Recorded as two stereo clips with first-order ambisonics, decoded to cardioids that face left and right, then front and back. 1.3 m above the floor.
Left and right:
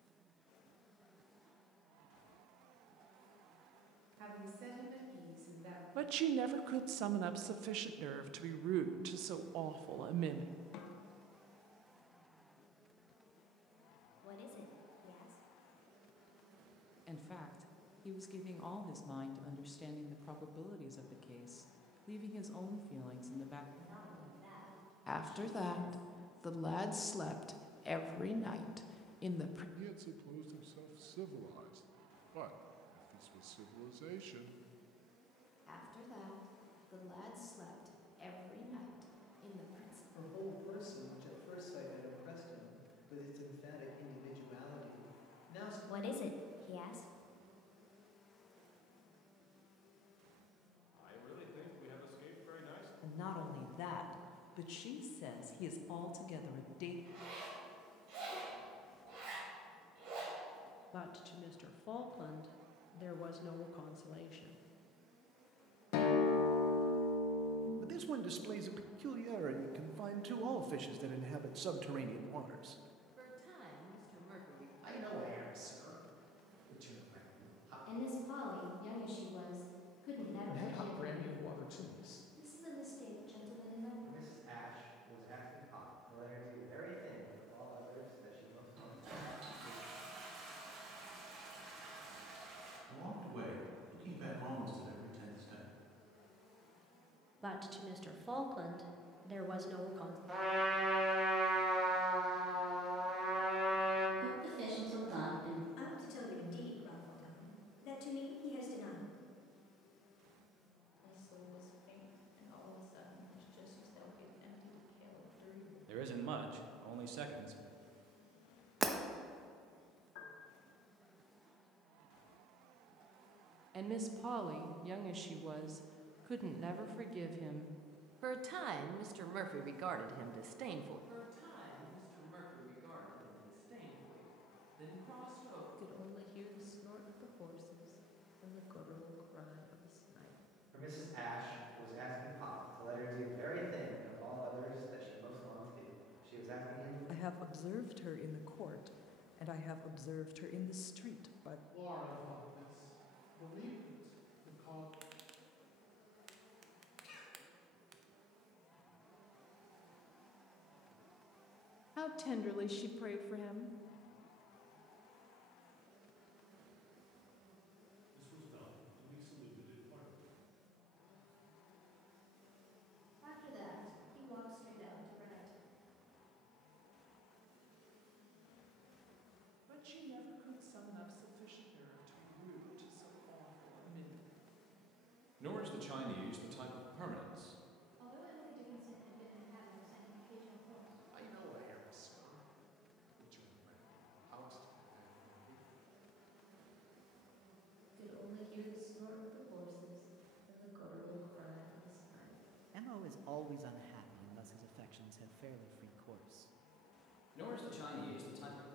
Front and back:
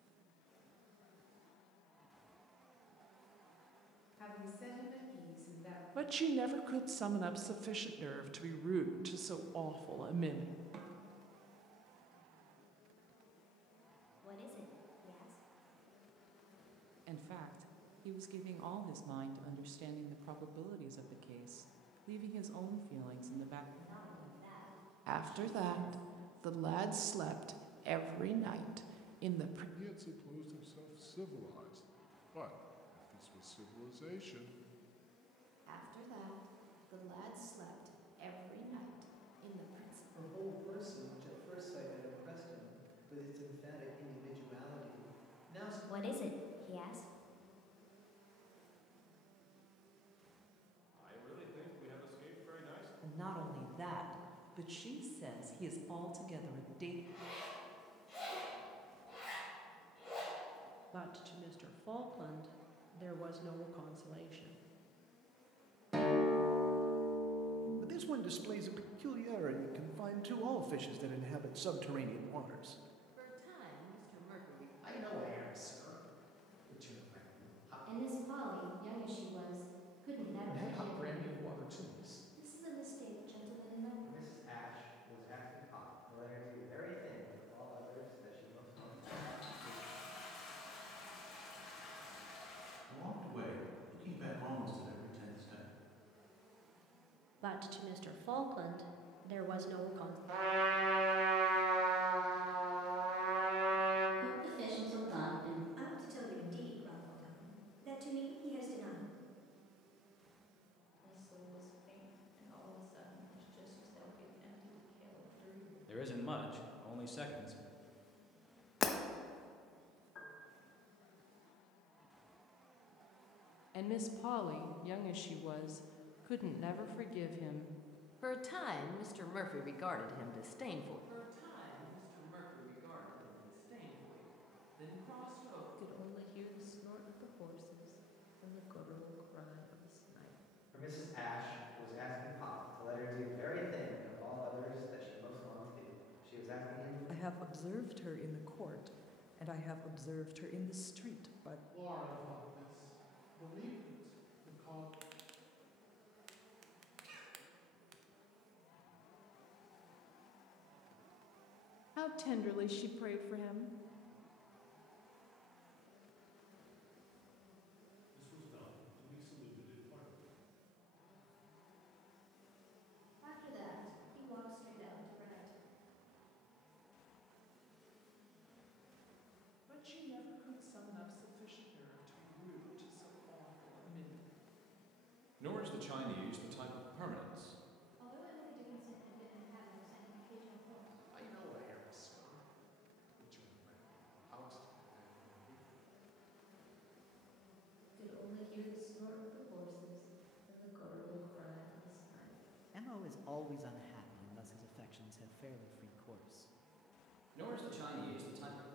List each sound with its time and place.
4.2 s a woman speaking: 75° right, 2.5 m; by 5.8 s 95° right, 3 m
6.0 s a woman speaking: 120° right, 0.5 m
10.7 s a snare drum: 125° left, 0.8 m
14.2 s a woman speaking: 70° left, 1.2 m
17.1 s a woman speaking: 170° left, 0.6 m
23.7 s a woman speaking: 160° right, 3.5 m
25.1 s a woman speaking: 165° left, 0.6 m
29.8 s a man speaking: 90° right, 0.6 m
35.7 s a woman speaking: 165° left, 1.3 m
40.1 s a man speaking: 105° left, 2.5 m
45.9 s a woman speaking: 60° left, 1.1 m
50.9 s a man speaking: 105° left, 1.7 m
53.0 s a woman speaking: 105° left, 1.0 m
57.0 s a zipper: 85° right, 4 m
60.9 s a woman speaking: 110° left, 0.5 m
65.9 s a guitar: 100° left, 1.2 m
67.8 s a man speaking: 140° right, 0.7 m
73.2 s a woman speaking: 155° right, 0.9 m
74.8 s a man speaking: 110° right, 3.5 m
77.9 s a woman speaking: 125° left, 2.0 m
80.5 s a man speaking: 90° left, 0.8 m
82.4 s a woman speaking: straight behind, 2.5 m
84.0 s a man speaking: 65° right, 3 m
88.7 s a toilet flushing: 50° right, 2 m
92.9 s a man speaking: 120° right, 3.5 m
97.4 s a woman speaking: 170° right, 0.9 m
100.3 s a trumpet: 165° right, 1.5 m
104.2 s a woman speaking: 130° right, 1.8 m
105.8 s a woman speaking: 120° left, 2.5 m
111.0 s a woman speaking: 80° left, 2 m
115.9 s a man speaking: 80° right, 0.9 m
118.8 s breaking glass: 30° right, 0.5 m
120.2 s a piano: 70° left, 1.7 m
123.7 s a woman speaking: 25° right, 0.7 m
128.2 s a woman speaking: 70° right, 0.6 m
131.1 s a woman speaking: 145° right, 1.7 m
135.7 s a woman speaking: 30° left, 0.7 m
140.7 s a man speaking: 65° right, 4 m
147.1 s a woman speaking: 75° left, 0.6 m
151.7 s a man speaking: 115° left, 3 m
154.9 s tapping: 140° right, 0.6 m
157.0 s a cough: 145° left, 3 m
162.0 s a woman speaking: 20° left, 0.6 m
168.1 s a man speaking: 70° right, 3.5 m
173.2 s a woman speaking: 145° right, 3 m
179.7 s a woman speaking: 90° right, 1.6 m
185.4 s a man speaking: 145° right, 1.2 m
188.0 s a woman speaking: 130° right, 1.5 m
191.1 s a man speaking: 100° right, 1.7 m
197.9 s a woman speaking: 70° right, 3 m
202.7 s a man speaking: 85° right, 0.5 m
207.3 s a man speaking: 140° left, 2 m